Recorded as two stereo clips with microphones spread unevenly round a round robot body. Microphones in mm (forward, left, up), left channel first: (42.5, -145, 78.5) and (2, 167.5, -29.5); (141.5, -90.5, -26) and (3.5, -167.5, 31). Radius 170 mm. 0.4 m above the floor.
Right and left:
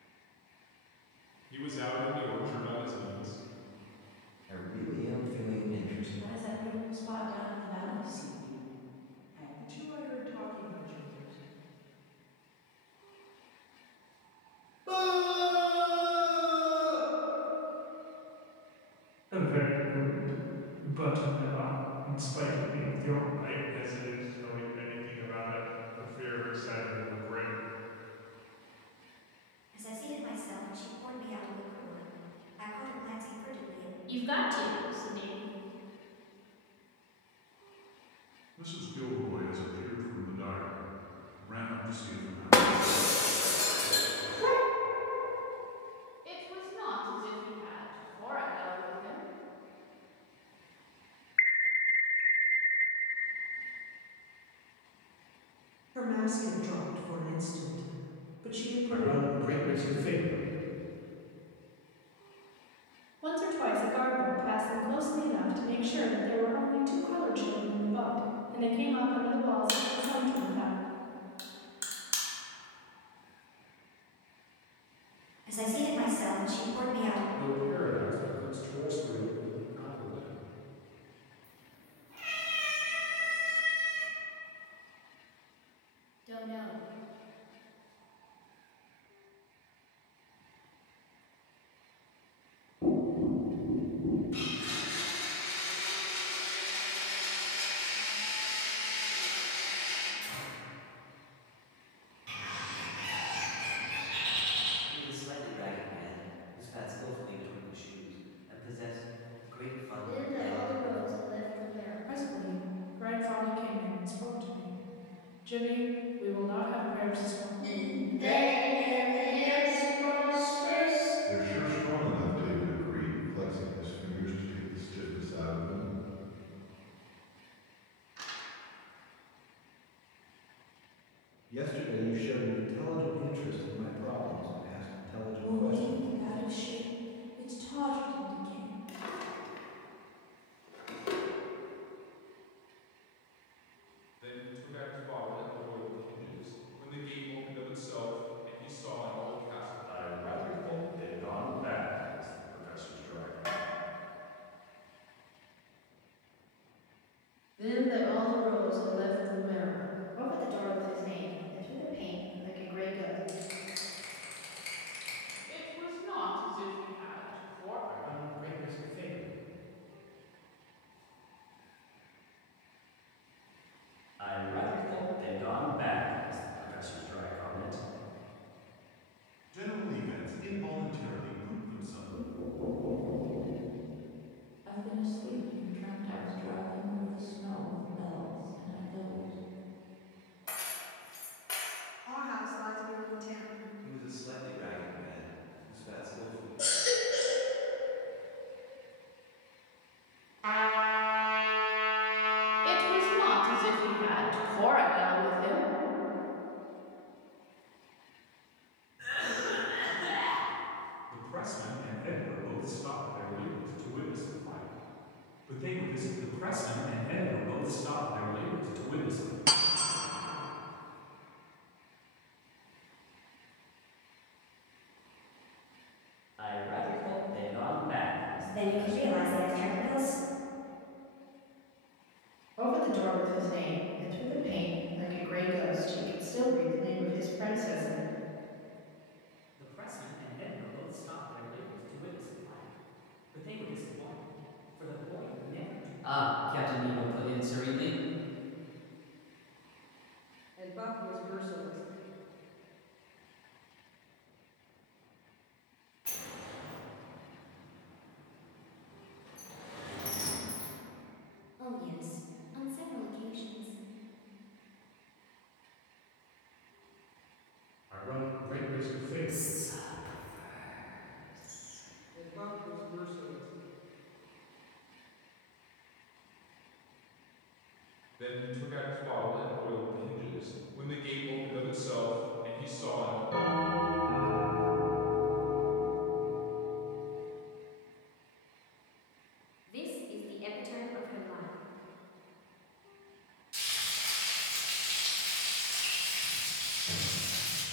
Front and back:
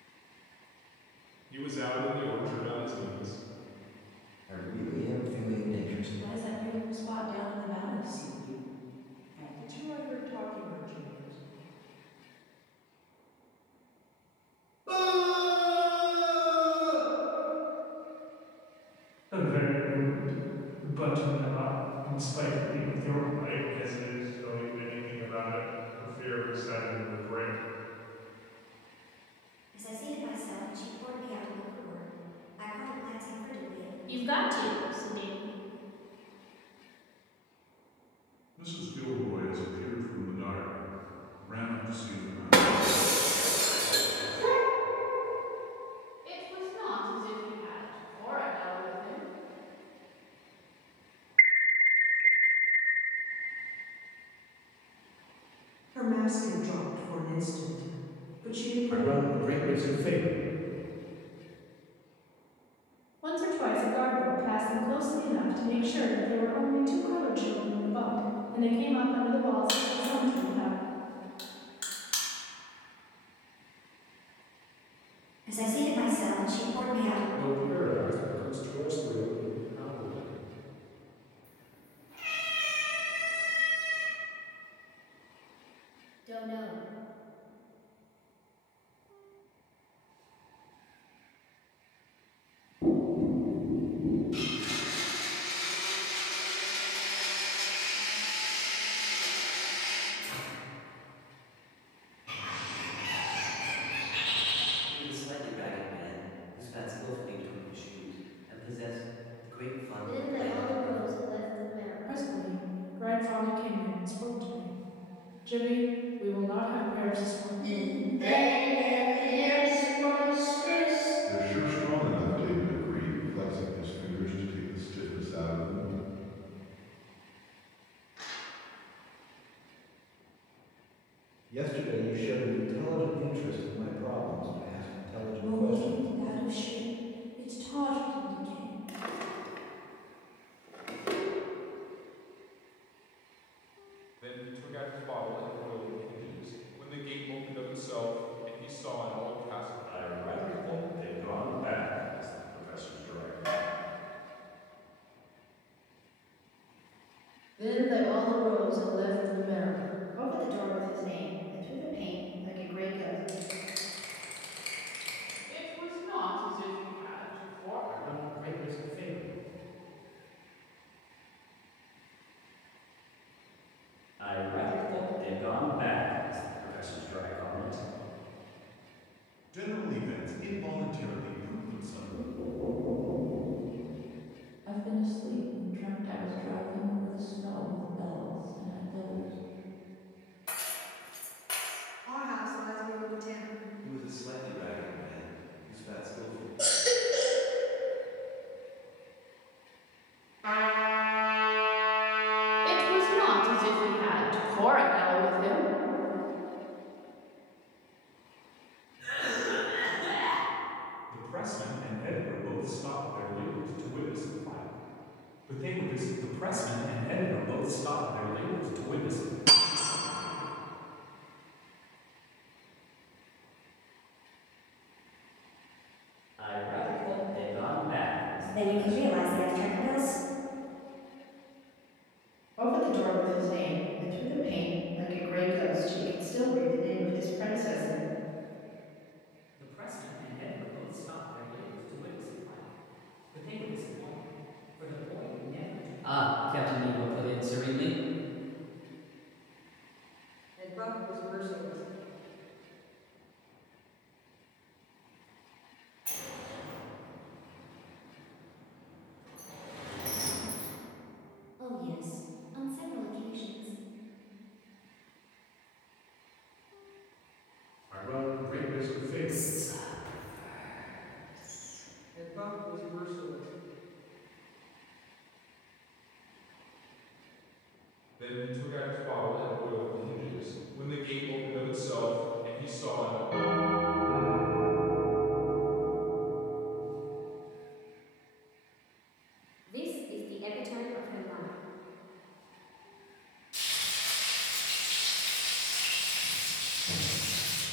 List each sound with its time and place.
1.5 s a man speaking: 145° right, 1.1 m
4.5 s a man speaking: 5° right, 1.5 m
6.2 s a woman speaking: 15° left, 1.4 m
9.6 s a woman speaking: 70° right, 1.4 m
14.9 s a scream: 105° left, 1.1 m
19.3 s a woman speaking: 95° left, 1.5 m
23.4 s a man speaking: 135° left, 1.1 m
29.7 s a woman speaking: 65° left, 1.6 m
34.1 s a woman speaking: 15° right, 1.2 m
38.6 s a man speaking: 120° left, 1.0 m
42.5 s breaking glass: 175° left, 0.6 m
46.2 s a woman speaking: 50° left, 0.8 m
51.4 s an alarm: 110° right, 0.7 m
56.0 s a woman speaking: 110° left, 0.9 m
58.9 s a man speaking: 50° right, 1.1 m
63.2 s a woman speaking: 65° left, 1.0 m
69.7 s a crack: 65° left, 0.5 m
75.5 s a woman speaking: 75° left, 1.8 m
77.3 s a man speaking: 10° right, 1.7 m
81.4 s a cat meowing: 160° left, 1.6 m
86.3 s a woman speaking: 135° right, 1.0 m
92.8 s tapping: 5° left, 1.4 m
94.3 s a blender: 45° left, 1.1 m
100.2 s a splash: 105° left, 1.5 m
102.3 s a bird: 120° left, 1.2 m
104.9 s a man speaking: 30° left, 2.0 m
110.0 s a woman speaking: 5° left, 1.8 m
112.1 s a woman speaking: 70° right, 1.0 m
117.6 s singing: straight behind, 1.1 m
121.3 s a man speaking: 70° left, 1.9 m
128.2 s crumpling: 70° left, 0.7 m
131.5 s a man speaking: 130° right, 0.9 m
135.4 s a woman speaking: 170° left, 1.3 m
138.9 s a drawer: 65° right, 0.8 m
144.2 s a man speaking: 40° right, 1.3 m
149.9 s a man speaking: 30° left, 1.9 m
153.4 s tapping: 165° left, 1.1 m
157.6 s a woman speaking: 75° right, 1.3 m
160.2 s a woman speaking: 160° right, 0.9 m
163.3 s a finger snap: 10° right, 1.1 m
165.5 s a woman speaking: 150° left, 0.9 m
167.9 s a man speaking: 40° left, 1.8 m
174.2 s a man speaking: 80° left, 1.7 m
179.5 s a man speaking: 65° right, 1.6 m
182.1 s knocking: 20° left, 1.6 m
184.7 s a woman speaking: 175° right, 1.1 m
190.5 s keys jangling: 15° left, 0.6 m
192.1 s a woman speaking: 130° right, 1.1 m
193.8 s a man speaking: 15° left, 1.0 m
196.6 s a baby crying: 55° right, 1.5 m
200.4 s a trumpet: 135° left, 0.9 m
202.7 s a woman speaking: straight ahead, 0.8 m
209.0 s a cough: 145° left, 1.5 m
211.1 s a man speaking: 20° left, 1.5 m
216.2 s a man speaking: 25° right, 1.5 m
219.5 s breaking glass: 160° left, 1.7 m
226.4 s a man speaking: 95° left, 0.8 m
228.4 s a woman speaking: straight ahead, 1.7 m
232.6 s a woman speaking: 35° left, 1.6 m
239.6 s a man speaking: 135° left, 1.1 m
246.0 s a man speaking: 120° right, 1.3 m
250.6 s a woman speaking: 85° left, 0.8 m
256.1 s a sliding door: 150° left, 1.6 m
261.6 s a woman speaking: 155° right, 0.8 m
267.9 s a man speaking: 95° left, 1.4 m
269.3 s whispering: 45° left, 1.7 m
272.1 s a woman speaking: 170° right, 0.9 m
278.2 s a man speaking: 160° left, 1.2 m
283.3 s a bell: straight behind, 1.0 m
289.7 s a woman speaking: 65° right, 0.8 m
293.5 s frying: 70° left, 1.3 m